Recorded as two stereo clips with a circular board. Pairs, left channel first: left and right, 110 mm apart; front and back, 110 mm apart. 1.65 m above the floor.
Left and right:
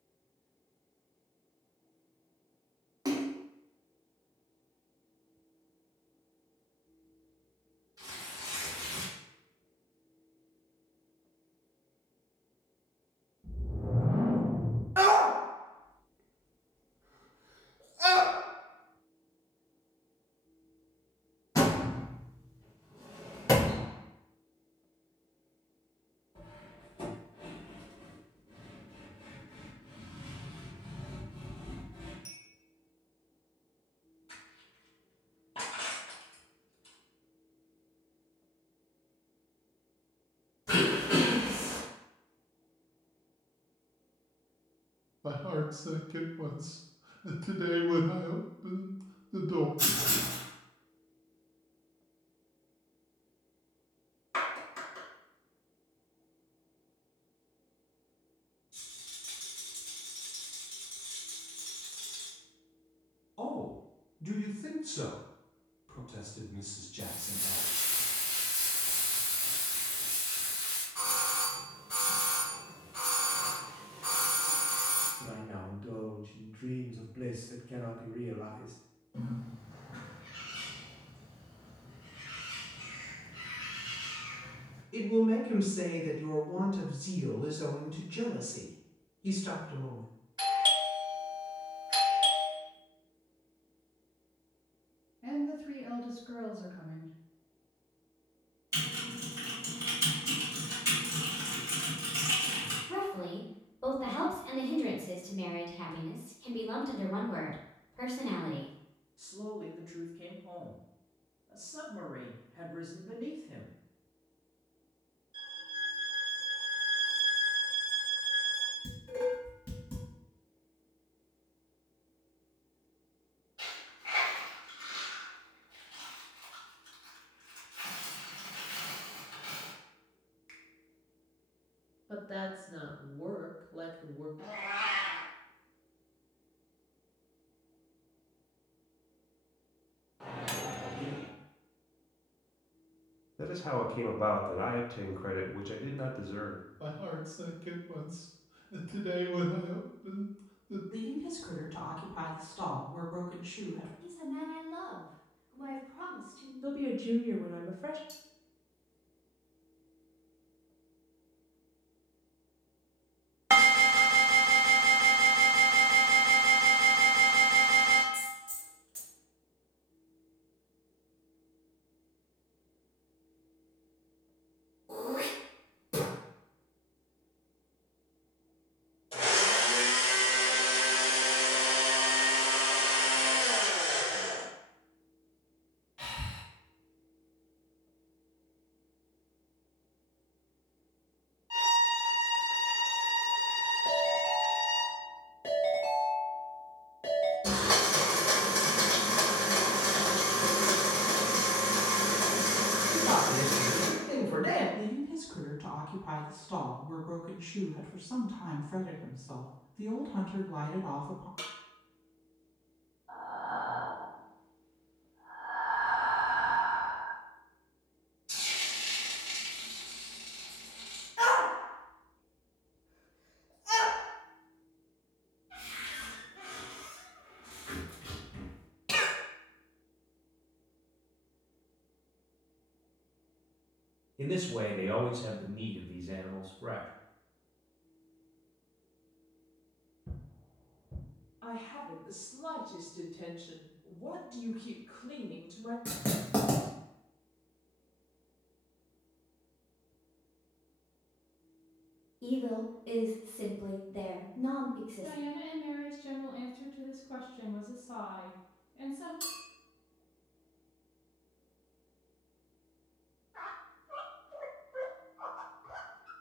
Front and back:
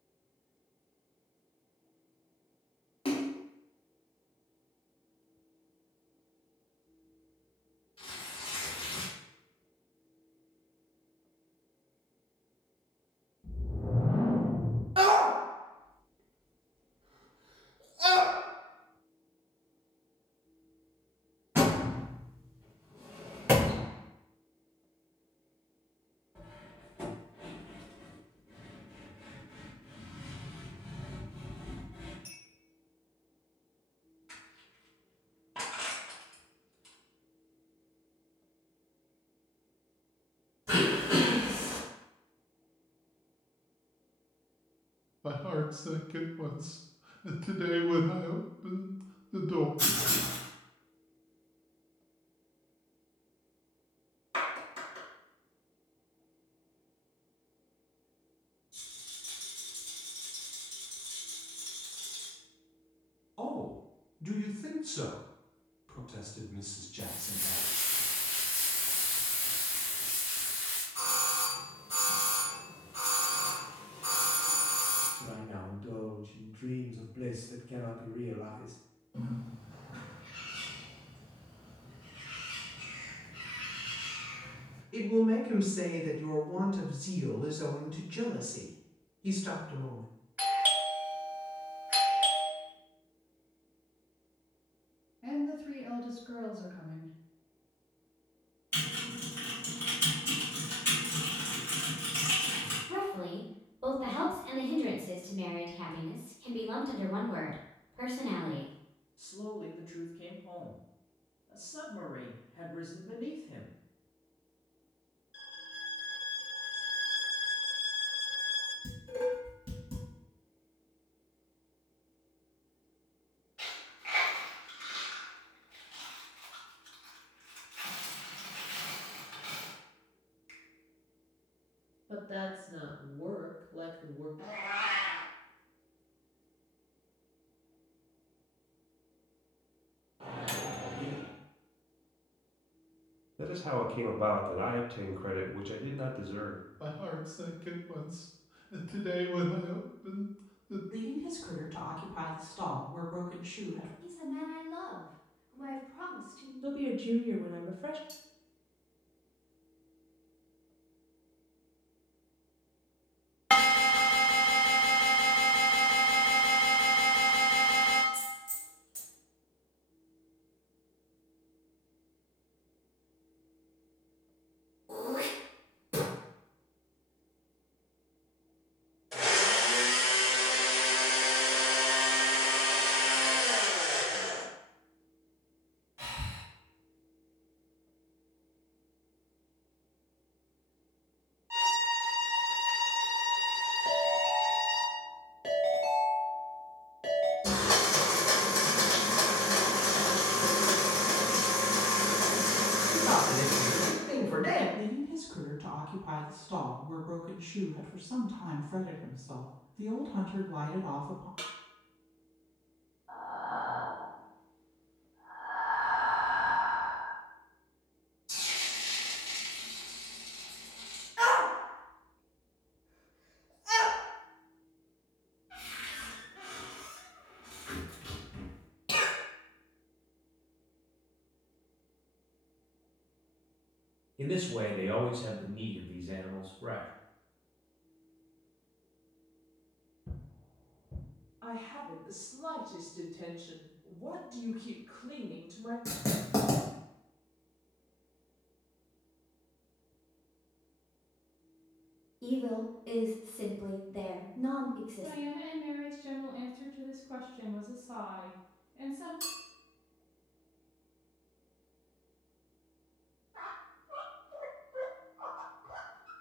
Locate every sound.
3.0 s a splash: 35° right, 0.6 m
8.0 s tearing paper: 35° right, 0.7 m
13.4 s a whoosh: 40° right, 0.7 m
15.0 s a shout: 155° right, 0.6 m
21.6 s a door slam: 125° left, 0.8 m
26.4 s cutlery clinking: 105° left, 1.4 m
32.2 s a clink: 125° left, 0.7 m
34.3 s crushing: 95° left, 1.1 m
40.7 s throat clearing: 130° left, 1.7 m
45.2 s a man speaking: 105° right, 0.5 m
49.8 s writing: 60° right, 1.3 m
54.3 s a clap: 150° left, 1.5 m
58.7 s a rattle: 165° left, 1.3 m
63.4 s a man speaking: 85° left, 1.5 m
67.0 s frying: 110° right, 0.8 m
71.0 s a doorbell: 5° left, 1.2 m
75.2 s a man speaking: 10° left, 1.1 m
79.1 s a bird: 45° left, 1.1 m
84.9 s a woman speaking: 100° left, 1.5 m
90.4 s a doorbell: 110° right, 0.9 m
95.2 s a woman speaking: 85° left, 1.6 m
98.7 s typing on a keyboard: 60° right, 1.3 m
102.9 s a woman speaking: 150° left, 1.2 m
109.2 s a woman speaking: straight ahead, 0.8 m
115.3 s a violin: 100° right, 1.0 m
118.8 s dishes clattering: 160° left, 1.6 m
123.6 s a dropped coin: 80° right, 1.2 m
130.5 s a finger snap: straight behind, 1.0 m
132.1 s a woman speaking: straight behind, 0.9 m
134.4 s a cat meowing: 45° right, 1.7 m
140.2 s a microwave: 175° right, 0.6 m
143.4 s a man speaking: 145° left, 0.5 m
146.8 s a man speaking: 100° right, 0.8 m
150.9 s a woman speaking: 95° left, 1.3 m
154.0 s a woman speaking: 100° left, 1.3 m
156.6 s a woman speaking: 150° right, 0.6 m
158.1 s cutlery clinking: 35° left, 1.4 m
163.5 s an alarm: 60° right, 0.6 m
168.1 s a dropped coin: 160° left, 1.6 m
174.9 s throat clearing: 120° left, 1.2 m
179.1 s a blender: 90° left, 1.2 m
186.0 s breathing: 160° left, 0.8 m
191.5 s a violin: 125° right, 1.0 m
193.8 s a ringtone: 105° left, 0.9 m
197.4 s a blender: 30° right, 1.3 m
202.9 s a man speaking: 80° left, 1.1 m
204.8 s a woman speaking: 155° left, 1.5 m
211.4 s a snare drum: 110° left, 0.7 m
213.1 s breathing: 110° left, 1.2 m
218.3 s frying: 15° left, 1.5 m
221.2 s a shout: 95° left, 1.1 m
225.5 s a cupboard door: 85° left, 1.1 m
228.9 s a cough: 10° left, 0.6 m
234.2 s a man speaking: 150° right, 0.7 m
240.1 s footsteps: 135° right, 1.8 m; by 241.1 s 45° right, 1.7 m
241.4 s a woman speaking: 115° left, 1.2 m
245.8 s writing: 30° left, 0.8 m
252.2 s a woman speaking: 85° left, 0.9 m
255.0 s a woman speaking: 115° left, 0.6 m
259.2 s a clink: 120° left, 1.3 m
263.3 s a squeak: 175° right, 0.7 m